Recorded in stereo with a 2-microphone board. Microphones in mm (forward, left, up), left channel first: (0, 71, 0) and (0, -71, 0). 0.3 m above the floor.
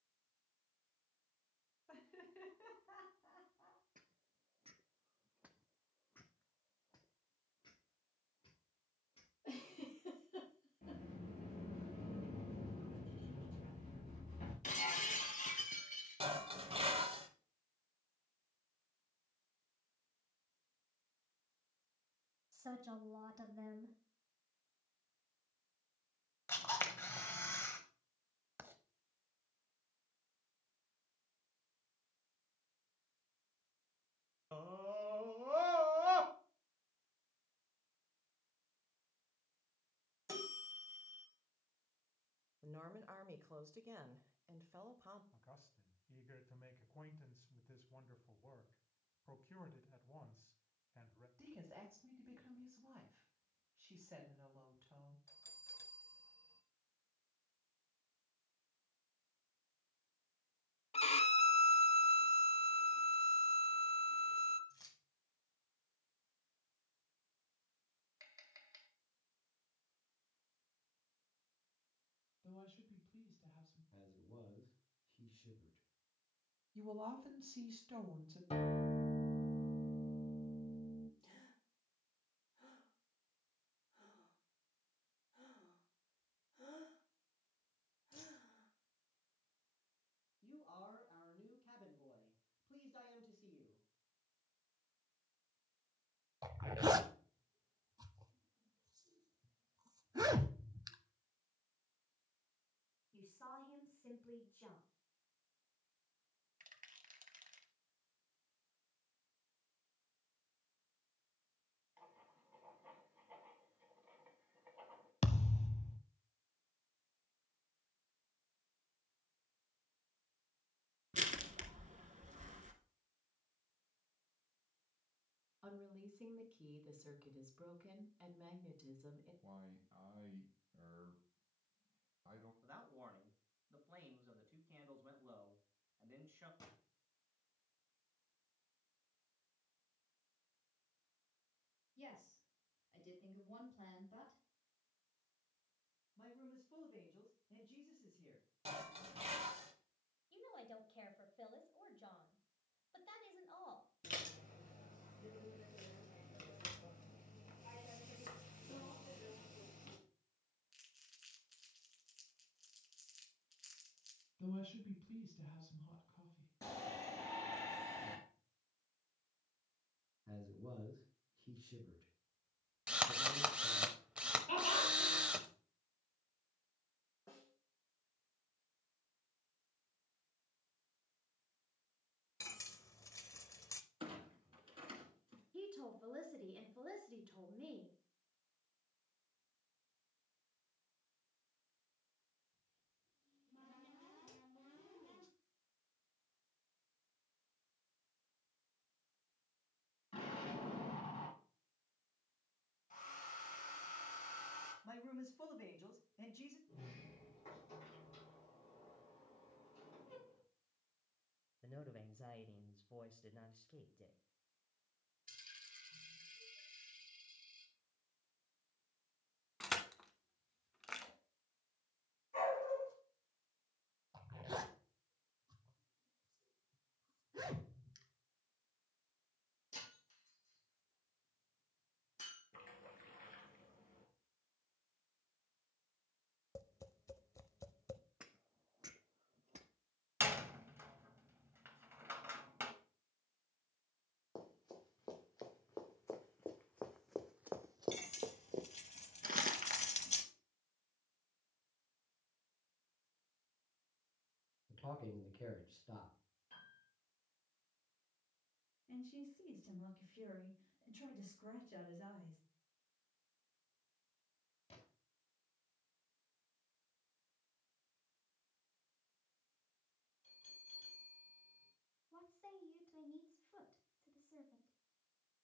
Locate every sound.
1.9 s laughter: 10° left (ahead or behind), 2 m; by 3.8 s 30° left (ahead or behind), 2.5 m
4.0 s footsteps: 70° right (ahead or behind), 0.9 m; by 9.3 s 45° left (ahead or behind), 2.5 m
9.4 s a giggle: 75° left (ahead or behind), 5 m
10.8 s a sliding door: 65° left (ahead or behind), 4.5 m
14.6 s breaking glass: 65° left (ahead or behind), 1.4 m
16.2 s dishes clattering: 40° right (ahead or behind), 1.0 m
22.5 s a woman speaking: 25° right (ahead or behind), 2 m
26.5 s a camera shutter: 15° left (ahead or behind), 1.3 m
28.6 s writing: 15° right (ahead or behind), 0.7 m
34.5 s a scream: 15° right (ahead or behind), 1.1 m
40.3 s a bell: 20° right (ahead or behind), 1.5 m
42.6 s a woman speaking: 20° right (ahead or behind), 0.9 m
45.3 s a man speaking: 15° left (ahead or behind), 1.4 m
51.4 s a woman speaking: 15° right (ahead or behind), 2.0 m
55.3 s a bell: 20° left (ahead or behind), 0.7 m
60.9 s a violin: 50° left (ahead or behind), 0.7 m
64.7 s keys jangling: 25° left (ahead or behind), 1.5 m
68.2 s tapping: 25° right (ahead or behind), 1.7 m
72.4 s a woman speaking: 45° left (ahead or behind), 7 m
73.9 s a man speaking: 45° left (ahead or behind), 3 m
76.8 s a woman speaking: 40° right (ahead or behind), 1.6 m
78.5 s a guitar: 50° left (ahead or behind), 1.0 m
81.2 s a gasp: 40° left (ahead or behind), 6 m
88.1 s a dropped coin: 80° left, 4.5 m
90.4 s a man speaking: 50° left (ahead or behind), 3 m
96.4 s a zipper: 25° right (ahead or behind), 0.6 m
103.1 s a woman speaking: 15° left (ahead or behind), 4 m
106.6 s a rattle: 65° right (ahead or behind), 0.8 m
112.0 s writing: 15° right (ahead or behind), 2 m
115.2 s a thud: 50° left (ahead or behind), 0.7 m
121.1 s crushing: 60° right (ahead or behind), 1.1 m
125.6 s a woman speaking: 10° right (ahead or behind), 3 m
129.4 s a man speaking: 35° right (ahead or behind), 1.3 m
132.6 s a man speaking: 20° right (ahead or behind), 2.5 m
136.6 s a gunshot: 30° left (ahead or behind), 2.5 m
142.0 s a woman speaking: 60° left (ahead or behind), 5 m
146.2 s a man speaking: 45° left (ahead or behind), 2.5 m
148.7 s dishes clattering: 45° right (ahead or behind), 1.1 m
150.3 s a woman speaking: 40° left (ahead or behind), 1.8 m
154.0 s dishes clattering: 70° left (ahead or behind), 2 m
160.7 s crumpling: centre (ahead or behind), 1.9 m
164.4 s a woman speaking: 45° left (ahead or behind), 7.5 m
166.6 s a shout: 25° left (ahead or behind), 4 m
170.3 s a man speaking: 25° right (ahead or behind), 3.5 m
172.9 s a drill: 5° right (ahead or behind), 1.0 m
174.5 s laughter: 65° left (ahead or behind), 7 m
177.3 s a snare drum: 20° left (ahead or behind), 4.5 m
182.4 s cutlery clinking: 25° left (ahead or behind), 0.6 m
184.0 s a clunk: 40° right (ahead or behind), 1.9 m
185.5 s a woman speaking: 10° right (ahead or behind), 3.5 m
192.5 s a cupboard door: 60° left (ahead or behind), 6.5 m
194.3 s a crack: 55° left (ahead or behind), 4.5 m
200.1 s an explosion: 45° left (ahead or behind), 6 m
202.9 s a hair dryer: 70° left (ahead or behind), 2.0 m
204.8 s a man speaking: 20° left (ahead or behind), 2.5 m
206.7 s a sliding door: 50° left (ahead or behind), 5.5 m
211.6 s a man speaking: 10° left (ahead or behind), 0.9 m
215.3 s a dropped coin: 75° right (ahead or behind), 1.6 m
219.6 s crushing: centre (ahead or behind), 1.1 m
222.3 s a dog barking: 60° left (ahead or behind), 5.5 m
224.1 s a zipper: 30° right (ahead or behind), 0.9 m
229.7 s breaking glass: 60° left (ahead or behind), 5 m
232.5 s a splash: 75° left (ahead or behind), 2.5 m
236.6 s tapping: 20° left (ahead or behind), 0.5 m
238.2 s footsteps: 5° right (ahead or behind), 0.9 m; by 239.7 s 60° right (ahead or behind), 0.7 m
240.2 s a door slam: 15° right (ahead or behind), 0.9 m
244.3 s running footsteps: 30° left (ahead or behind), 2.5 m; by 248.7 s 70° right (ahead or behind), 0.7 m
247.9 s cutlery clinking: 50° left (ahead or behind), 0.9 m
249.2 s crumpling: 75° right (ahead or behind), 1.1 m
254.7 s a man speaking: 30° left (ahead or behind), 4.5 m
256.5 s a piano: 65° left (ahead or behind), 5 m
258.9 s a woman speaking: 70° left (ahead or behind), 4.5 m
264.7 s a gunshot: 50° left (ahead or behind), 2 m
270.2 s a bell: 60° left (ahead or behind), 3.5 m
272.1 s a woman speaking: 15° left (ahead or behind), 2.5 m